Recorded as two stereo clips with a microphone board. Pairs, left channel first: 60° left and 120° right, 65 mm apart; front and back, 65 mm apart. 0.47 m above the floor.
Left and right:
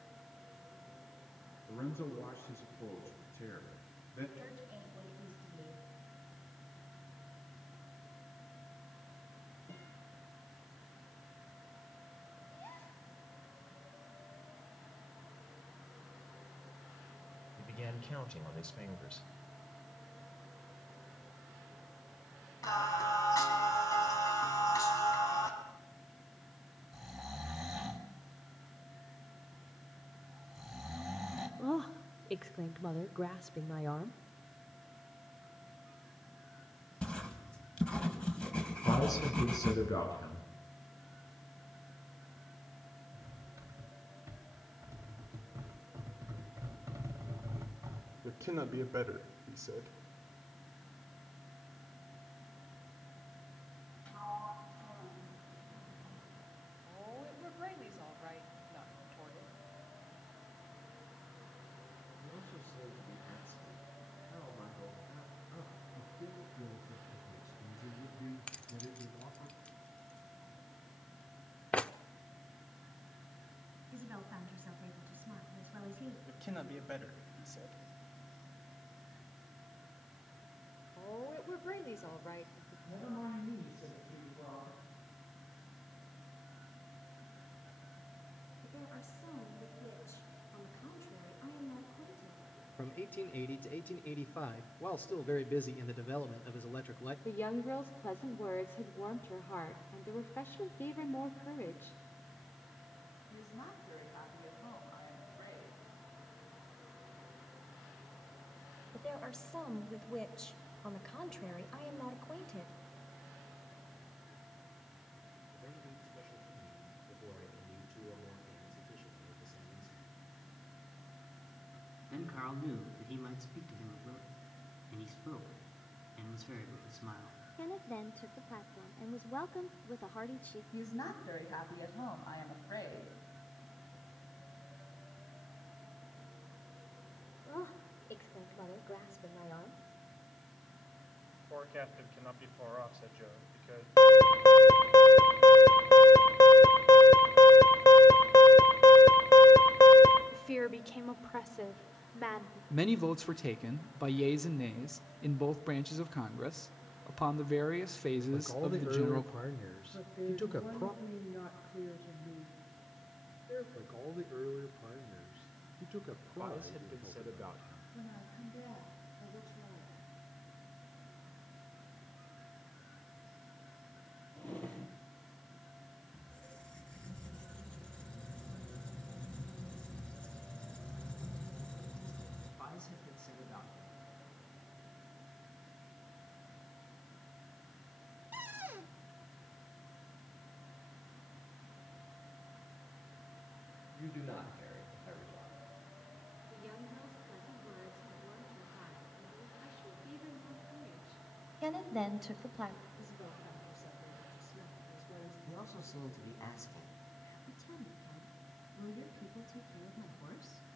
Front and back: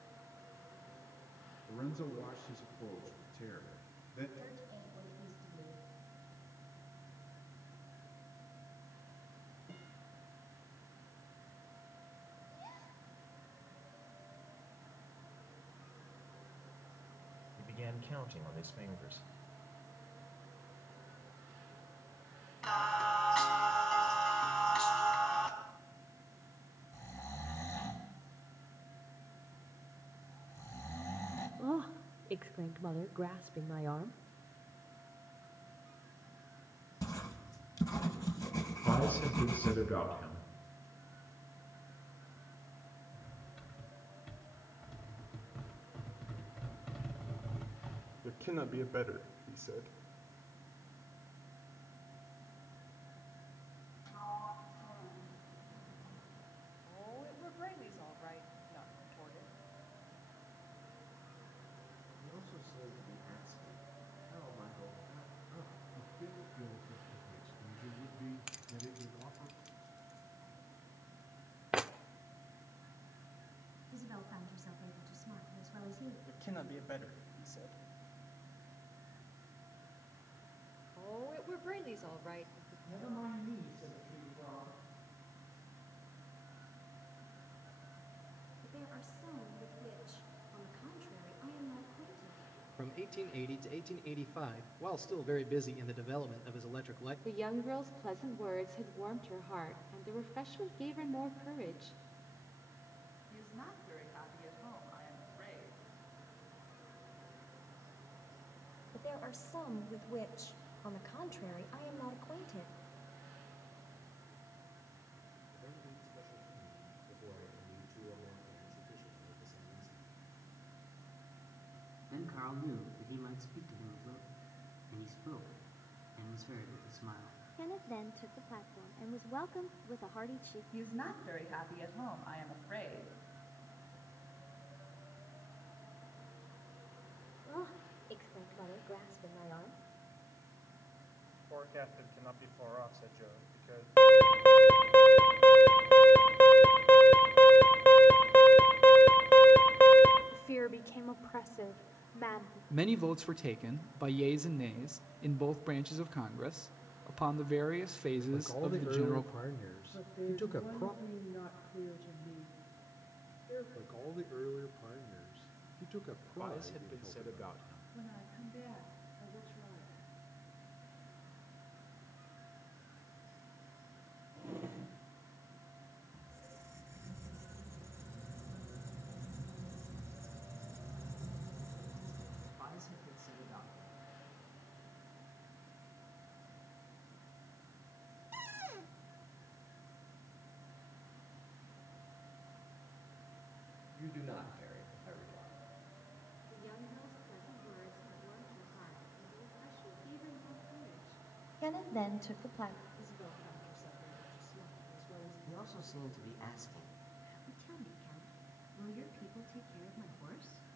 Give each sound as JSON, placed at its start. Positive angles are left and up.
{"t": 1.7, "sound": "a man speaking", "azimuth_deg": 10, "distance_m": 6.5}
{"t": 4.4, "sound": "a woman speaking", "azimuth_deg": 165, "distance_m": 4.0}
{"t": 9.7, "sound": "a guitar", "azimuth_deg": 110, "distance_m": 9.5}
{"t": 12.5, "sound": "a gasp", "azimuth_deg": 0, "distance_m": 4.0}
{"t": 17.6, "sound": "a man speaking", "azimuth_deg": 130, "distance_m": 2.0}
{"t": 22.6, "sound": "singing", "azimuth_deg": 80, "distance_m": 4.5}
{"t": 26.9, "sound": "snoring", "azimuth_deg": -35, "distance_m": 3.0}
{"t": 31.6, "sound": "a woman speaking", "azimuth_deg": 140, "distance_m": 0.8}
{"t": 37.0, "sound": "writing", "azimuth_deg": -15, "distance_m": 3.0}
{"t": 38.9, "sound": "a man speaking", "azimuth_deg": 65, "distance_m": 6.0}
{"t": 43.1, "sound": "cutlery clinking", "azimuth_deg": -85, "distance_m": 1.2}
{"t": 48.2, "sound": "a man speaking", "azimuth_deg": -150, "distance_m": 1.3}
{"t": 54.0, "sound": "a sliding door", "azimuth_deg": -15, "distance_m": 3.0}
{"t": 56.9, "sound": "a woman speaking", "azimuth_deg": -45, "distance_m": 2.5}
{"t": 62.2, "sound": "a man speaking", "azimuth_deg": 120, "distance_m": 7.0}
{"t": 66.0, "sound": "a man speaking", "azimuth_deg": 75, "distance_m": 4.5}
{"t": 68.5, "sound": "keys jangling", "azimuth_deg": 115, "distance_m": 0.7}
{"t": 73.9, "sound": "a woman speaking", "azimuth_deg": 180, "distance_m": 3.0}
{"t": 76.3, "sound": "a man speaking", "azimuth_deg": -30, "distance_m": 2.5}
{"t": 81.0, "sound": "a woman speaking", "azimuth_deg": 80, "distance_m": 1.6}
{"t": 82.8, "sound": "a woman speaking", "azimuth_deg": 80, "distance_m": 10.0}
{"t": 88.6, "sound": "a woman speaking", "azimuth_deg": 105, "distance_m": 6.0}
{"t": 92.8, "sound": "a man speaking", "azimuth_deg": 55, "distance_m": 1.5}
{"t": 97.2, "sound": "a woman speaking", "azimuth_deg": 85, "distance_m": 1.3}
{"t": 103.3, "sound": "a woman speaking", "azimuth_deg": 75, "distance_m": 5.0}
{"t": 108.9, "sound": "a woman speaking", "azimuth_deg": -20, "distance_m": 2.5}
{"t": 115.5, "sound": "a man speaking", "azimuth_deg": 145, "distance_m": 9.0}
{"t": 122.1, "sound": "a man speaking", "azimuth_deg": 150, "distance_m": 4.0}
{"t": 127.6, "sound": "a woman speaking", "azimuth_deg": 20, "distance_m": 0.8}
{"t": 130.7, "sound": "a woman speaking", "azimuth_deg": 65, "distance_m": 3.0}
{"t": 137.5, "sound": "a woman speaking", "azimuth_deg": 35, "distance_m": 1.8}
{"t": 141.5, "sound": "a man speaking", "azimuth_deg": 170, "distance_m": 2.0}
{"t": 144.0, "sound": "an alarm", "azimuth_deg": 55, "distance_m": 1.3}
{"t": 150.3, "sound": "a woman speaking", "azimuth_deg": -25, "distance_m": 1.0}
{"t": 152.7, "sound": "a man speaking", "azimuth_deg": 135, "distance_m": 0.9}
{"t": 158.3, "sound": "a man speaking", "azimuth_deg": -15, "distance_m": 1.4}
{"t": 159.9, "sound": "a woman speaking", "azimuth_deg": 5, "distance_m": 6.0}
{"t": 163.8, "sound": "a man speaking", "azimuth_deg": -80, "distance_m": 1.0}
{"t": 166.4, "sound": "a man speaking", "azimuth_deg": -70, "distance_m": 1.1}
{"t": 167.9, "sound": "a woman speaking", "azimuth_deg": 65, "distance_m": 6.0}
{"t": 174.4, "sound": "a drawer", "azimuth_deg": 125, "distance_m": 3.0}
{"t": 176.1, "sound": "a squeak", "azimuth_deg": 130, "distance_m": 3.0}
{"t": 182.6, "sound": "a man speaking", "azimuth_deg": 130, "distance_m": 4.0}
{"t": 188.3, "sound": "a cupboard door", "azimuth_deg": -155, "distance_m": 0.8}
{"t": 193.9, "sound": "a man speaking", "azimuth_deg": 120, "distance_m": 7.5}
{"t": 196.5, "sound": "a woman speaking", "azimuth_deg": -25, "distance_m": 4.5}
{"t": 201.6, "sound": "a woman speaking", "azimuth_deg": -35, "distance_m": 2.0}
{"t": 203.0, "sound": "a woman speaking", "azimuth_deg": 35, "distance_m": 7.0}
{"t": 205.5, "sound": "a man speaking", "azimuth_deg": 25, "distance_m": 4.0}
{"t": 207.5, "sound": "a woman speaking", "azimuth_deg": 70, "distance_m": 4.0}